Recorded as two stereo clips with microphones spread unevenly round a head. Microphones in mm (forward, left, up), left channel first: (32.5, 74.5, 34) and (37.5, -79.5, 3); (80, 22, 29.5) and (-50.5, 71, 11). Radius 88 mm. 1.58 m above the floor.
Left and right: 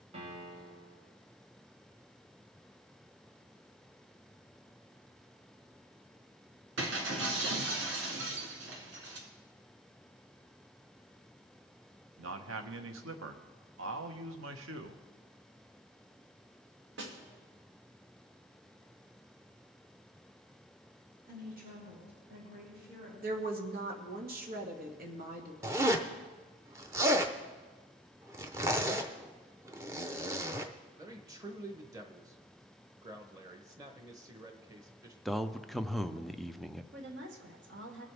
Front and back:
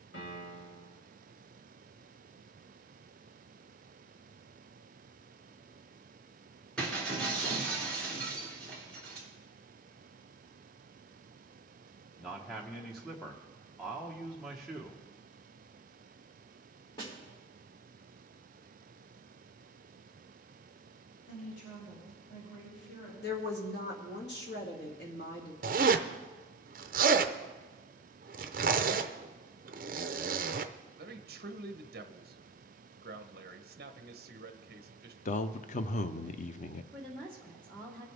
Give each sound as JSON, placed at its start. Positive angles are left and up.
{"t": 0.1, "sound": "a piano", "azimuth_deg": -35, "distance_m": 2.5}
{"t": 6.8, "sound": "breaking glass", "azimuth_deg": -100, "distance_m": 2.5}
{"t": 12.2, "sound": "a man speaking", "azimuth_deg": -110, "distance_m": 1.1}
{"t": 17.0, "sound": "a snare drum", "azimuth_deg": -85, "distance_m": 2.5}
{"t": 21.2, "sound": "a woman speaking", "azimuth_deg": -55, "distance_m": 6.0}
{"t": 23.2, "sound": "a woman speaking", "azimuth_deg": -55, "distance_m": 2.0}
{"t": 25.6, "sound": "a zipper", "azimuth_deg": -170, "distance_m": 0.5}
{"t": 31.0, "sound": "a man speaking", "azimuth_deg": -165, "distance_m": 0.9}
{"t": 35.2, "sound": "a man speaking", "azimuth_deg": 10, "distance_m": 0.6}
{"t": 36.9, "sound": "a woman speaking", "azimuth_deg": -105, "distance_m": 2.0}